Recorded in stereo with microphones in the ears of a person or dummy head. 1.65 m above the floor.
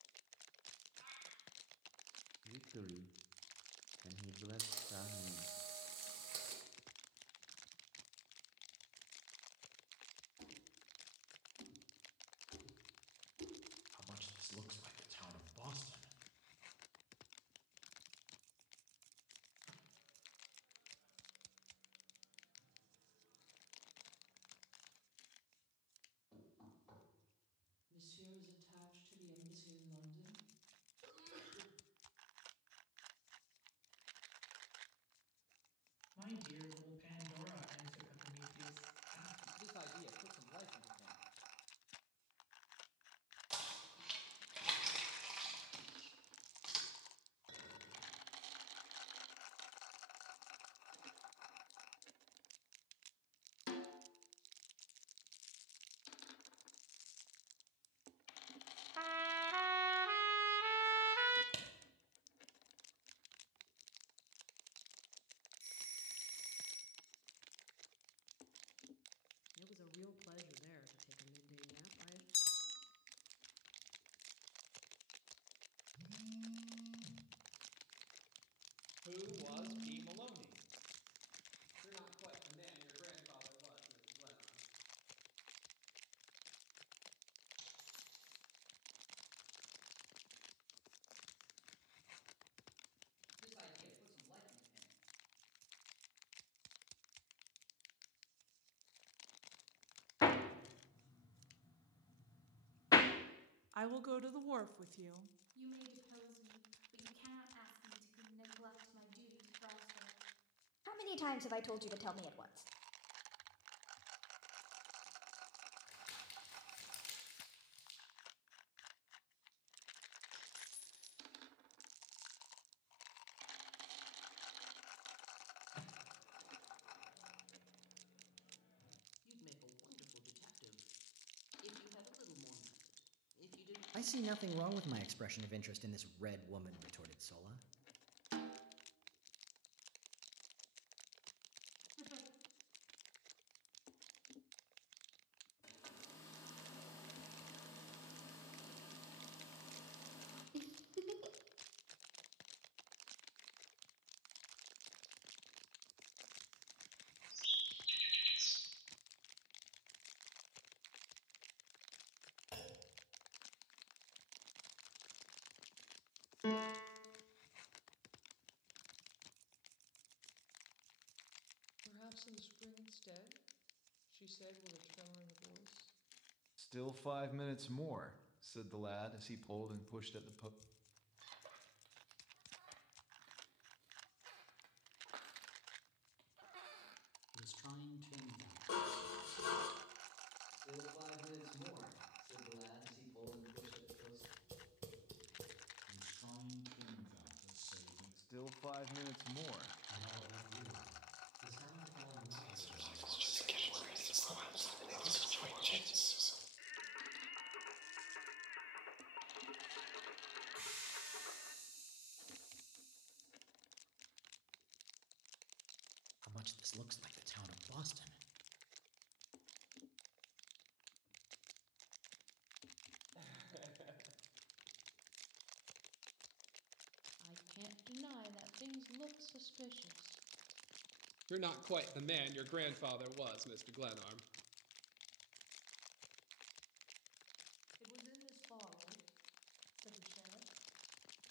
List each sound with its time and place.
0.9 s a cat meowing: 45° right (ahead or behind), 4.5 m
2.5 s a man speaking: 20° right (ahead or behind), 0.6 m
4.6 s a camera shutter: 30° right (ahead or behind), 2.0 m
10.4 s a whoosh: 40° right (ahead or behind), 1.9 m
13.9 s a man speaking: 10° right (ahead or behind), 1.8 m
19.6 s a microwave: 70° right (ahead or behind), 1.1 m
26.3 s knocking: centre (ahead or behind), 6 m
27.9 s a woman speaking: 40° right (ahead or behind), 3.5 m
31.0 s a sneeze: 40° right (ahead or behind), 4.5 m
36.1 s a woman speaking: 10° left (ahead or behind), 6.5 m
39.6 s a man speaking: 30° left (ahead or behind), 1.2 m
43.5 s knocking: 5° right (ahead or behind), 1.9 m
47.5 s a clink: 75° right (ahead or behind), 3 m
53.7 s a snare drum: 55° left (ahead or behind), 1.1 m
59.0 s a trumpet: 10° right (ahead or behind), 0.6 m
61.5 s a clap: 35° right (ahead or behind), 1.3 m
65.6 s a doorbell: 15° left (ahead or behind), 4 m
69.6 s a woman speaking: 50° left (ahead or behind), 0.8 m
72.3 s a bell: 30° left (ahead or behind), 0.6 m
75.9 s a phone buzzing: 25° right (ahead or behind), 7 m
79.0 s a man speaking: 40° right (ahead or behind), 1.6 m
81.8 s a man speaking: 10° left (ahead or behind), 2 m
87.6 s a dropped coin: 25° right (ahead or behind), 6 m
93.4 s a man speaking: centre (ahead or behind), 3.5 m
100.2 s hammering: 15° left (ahead or behind), 0.9 m
103.7 s a woman speaking: 65° right (ahead or behind), 0.5 m
105.5 s a woman speaking: 70° right (ahead or behind), 3 m
110.8 s a woman speaking: 20° left (ahead or behind), 0.8 m
115.9 s crumpling: 45° left (ahead or behind), 1.8 m
120.3 s a dropped coin: 30° left (ahead or behind), 1.4 m
125.7 s a microwave: 20° left (ahead or behind), 0.6 m
129.2 s a woman speaking: 80° left, 1.2 m
133.9 s a man speaking: 50° right (ahead or behind), 0.6 m
138.3 s a snare drum: 70° right (ahead or behind), 0.9 m
142.0 s a giggle: 5° left (ahead or behind), 3 m
145.6 s a hair dryer: 15° left (ahead or behind), 1.5 m
150.5 s a giggle: 35° right (ahead or behind), 0.7 m
157.3 s a bird: 35° right (ahead or behind), 1.5 m
162.5 s a clunk: 5° left (ahead or behind), 3 m
166.4 s a piano: 15° left (ahead or behind), 1.0 m
171.8 s a woman speaking: 30° left (ahead or behind), 1.0 m
176.6 s a man speaking: 5° right (ahead or behind), 0.5 m
180.6 s a squeak: 35° right (ahead or behind), 0.7 m
187.3 s a man speaking: 85° left, 1.2 m
188.7 s dishes clattering: 55° left (ahead or behind), 1.4 m
190.5 s a man speaking: centre (ahead or behind), 6 m
193.3 s tapping: 15° right (ahead or behind), 1.1 m
195.9 s a man speaking: 85° right, 2.5 m
198.2 s a man speaking: 15° left (ahead or behind), 0.6 m
199.9 s a man speaking: 50° right (ahead or behind), 4.5 m
202.3 s whispering: 5° right (ahead or behind), 0.6 m
206.6 s singing: 70° left (ahead or behind), 0.7 m
210.6 s a hiss: 10° right (ahead or behind), 2.5 m
216.2 s a man speaking: 50° right (ahead or behind), 0.8 m
223.2 s laughter: 30° right (ahead or behind), 1.3 m
227.2 s a woman speaking: 20° right (ahead or behind), 1.1 m
231.3 s a man speaking: 40° right (ahead or behind), 0.5 m
237.8 s a woman speaking: 10° left (ahead or behind), 1.5 m